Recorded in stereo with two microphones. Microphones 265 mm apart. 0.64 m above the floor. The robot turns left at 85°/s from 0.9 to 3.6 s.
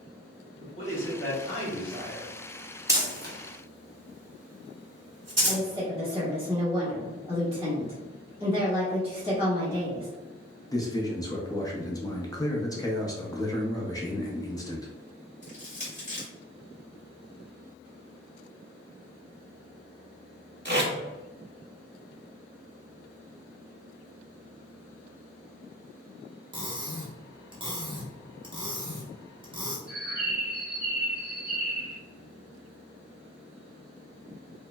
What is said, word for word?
What is it that I desire? I'm sick of the service, and no wonder, a lieutenant. And they're likely to stick all my days. This vision swept Washington's mind clear of its chaos of glittering rubbish in an instant.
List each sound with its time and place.
0.6 s a man speaking: 50° left, 1.3 m; by 2.3 s 70° right, 1.3 m
2.9 s crumpling: 10° right (ahead or behind), 0.7 m; by 5.6 s 65° right (ahead or behind), 0.7 m
5.5 s a woman speaking: 10° right (ahead or behind), 0.9 m
10.7 s a man speaking: 15° left (ahead or behind), 0.5 m
15.4 s crushing: 30° left (ahead or behind), 1.2 m
20.6 s tape being pulled: 40° right (ahead or behind), 0.8 m
26.5 s cutlery clinking: 20° right (ahead or behind), 0.7 m
29.9 s a bird: 5° right (ahead or behind), 1.2 m